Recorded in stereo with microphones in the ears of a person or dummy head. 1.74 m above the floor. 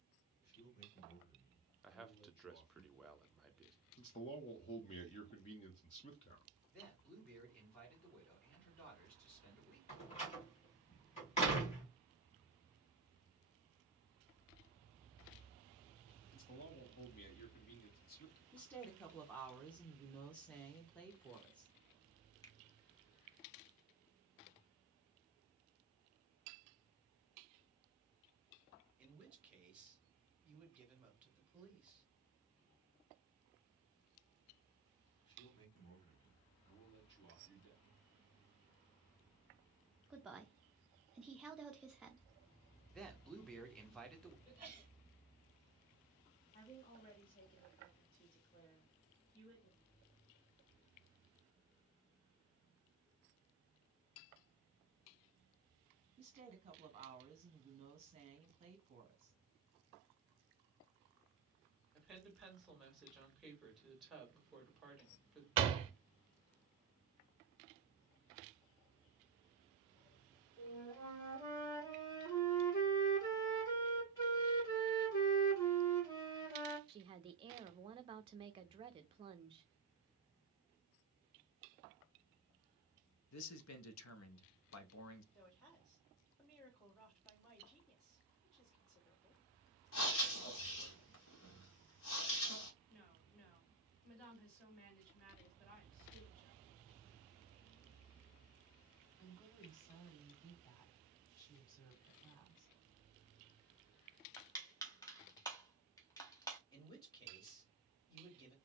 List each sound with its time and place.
0.4 s a man speaking: 45° left (ahead or behind), 1.6 m
1.8 s a man speaking: centre (ahead or behind), 0.5 m
4.0 s a man speaking: 25° left (ahead or behind), 0.6 m
6.7 s a man speaking: 5° left (ahead or behind), 1.8 m
9.9 s a door slam: 30° left (ahead or behind), 1.6 m
16.3 s a man speaking: 50° left (ahead or behind), 1.1 m
18.5 s a woman speaking: 10° left (ahead or behind), 0.8 m
22.4 s a finger snap: 20° left (ahead or behind), 0.6 m
29.0 s a man speaking: 5° right (ahead or behind), 1.3 m
35.2 s a man speaking: 25° left (ahead or behind), 1.5 m
40.1 s a woman speaking: 5° right (ahead or behind), 0.5 m
42.9 s a man speaking: 5° left (ahead or behind), 0.9 m
44.5 s a sneeze: 10° right (ahead or behind), 1.9 m
46.5 s a woman speaking: 35° left (ahead or behind), 1.0 m
56.2 s a woman speaking: 30° right (ahead or behind), 1.1 m
61.9 s a woman speaking: centre (ahead or behind), 1.7 m
65.6 s a door slam: 30° right (ahead or behind), 0.6 m
70.6 s a flute: 20° left (ahead or behind), 1.1 m
76.9 s a woman speaking: 25° right (ahead or behind), 0.5 m
83.3 s a man speaking: 80° left, 0.5 m
85.3 s a woman speaking: 10° left (ahead or behind), 1.8 m
89.9 s breathing: 65° left (ahead or behind), 1.0 m
92.9 s a woman speaking: 5° left (ahead or behind), 2 m
99.2 s a woman speaking: 20° left (ahead or behind), 2.5 m
104.4 s crushing: 15° left (ahead or behind), 0.7 m
106.7 s a man speaking: 25° left (ahead or behind), 1.5 m